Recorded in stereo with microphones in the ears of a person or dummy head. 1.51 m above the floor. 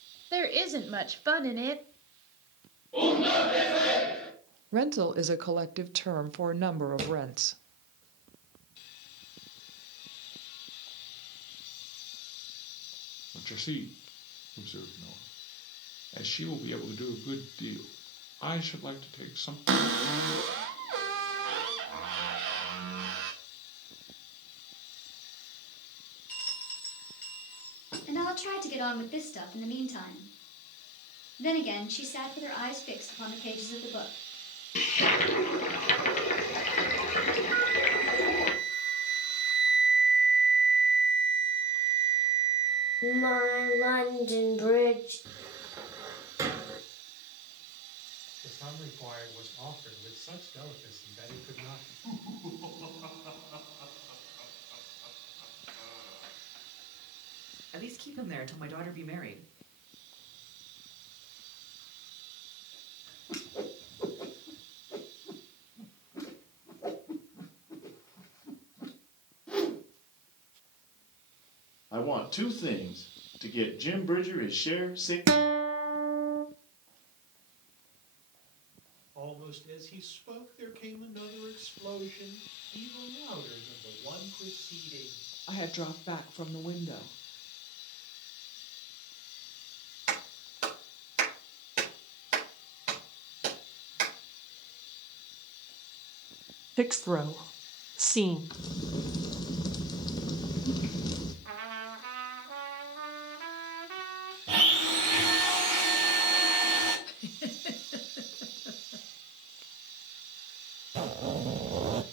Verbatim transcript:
There isn't much fun in it. Rental is a collective term for a number of rents. But you see, observed Noah, as she will be able to do a good deal, I should like to take something. And I'll try to get on with this stuff in the meantime. Then again, she sat with her eyes fixed upon the pages of the book. My London Bridge. The sum required was offered with such delicacy that it could not. At least keep him there until my daughter be married. I want two things: to get Jim Bridger his share, six. Almost as he spoke, there came another explosion, even louder than the one preceding. I had dropped back from the window. Sixth row. Scene.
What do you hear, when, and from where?
0.3 s a woman speaking: 15° right (ahead or behind), 1.0 m
2.9 s a shout: 10° left (ahead or behind), 3.5 m
4.7 s a woman speaking: 60° right (ahead or behind), 0.7 m
7.0 s a thud: 35° right (ahead or behind), 2.5 m
13.3 s a man speaking: 30° left (ahead or behind), 1.6 m
19.7 s a cupboard door: 65° right (ahead or behind), 1.5 m
26.3 s a bell: 15° left (ahead or behind), 4 m
28.1 s a woman speaking: 50° left (ahead or behind), 3 m
34.8 s a toilet flushing: 45° left (ahead or behind), 2 m
37.5 s a flute: 55° right (ahead or behind), 0.5 m
43.0 s singing: 15° left (ahead or behind), 2 m
45.2 s a cupboard door: 15° right (ahead or behind), 1.4 m
48.4 s a man speaking: 5° right (ahead or behind), 4.5 m
52.0 s laughter: 15° right (ahead or behind), 5.5 m
57.7 s a man speaking: 60° right (ahead or behind), 3 m
63.3 s a whoosh: 15° left (ahead or behind), 1.5 m
69.5 s a whoosh: 10° left (ahead or behind), 1.8 m
71.9 s a man speaking: 25° left (ahead or behind), 3 m
75.3 s a guitar: 70° right (ahead or behind), 0.7 m
79.2 s a man speaking: 40° right (ahead or behind), 5 m
85.5 s a woman speaking: 30° left (ahead or behind), 1.3 m
90.1 s a clap: 40° right (ahead or behind), 4.5 m
96.8 s a woman speaking: 5° right (ahead or behind), 0.6 m
98.5 s a crack: 25° left (ahead or behind), 1.0 m
101.5 s a trumpet: 60° right (ahead or behind), 1.9 m
104.5 s a blender: 30° right (ahead or behind), 4 m
107.1 s a giggle: 55° left (ahead or behind), 1.1 m
111.0 s a zipper: 35° right (ahead or behind), 0.5 m